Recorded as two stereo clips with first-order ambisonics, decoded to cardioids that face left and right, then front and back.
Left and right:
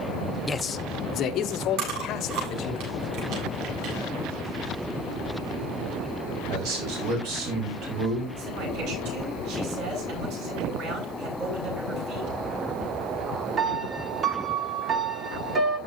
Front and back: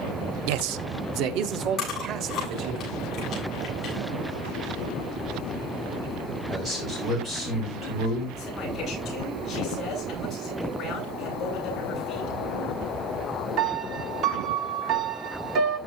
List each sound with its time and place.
0.5 s a man speaking: 170° left, 0.7 m; by 2.8 s 140° left, 3 m
1.8 s chewing: 75° right, 8 m
6.5 s a man speaking: 110° right, 6 m
8.4 s a man speaking: 80° right, 10 m
13.6 s a piano: 150° right, 1.0 m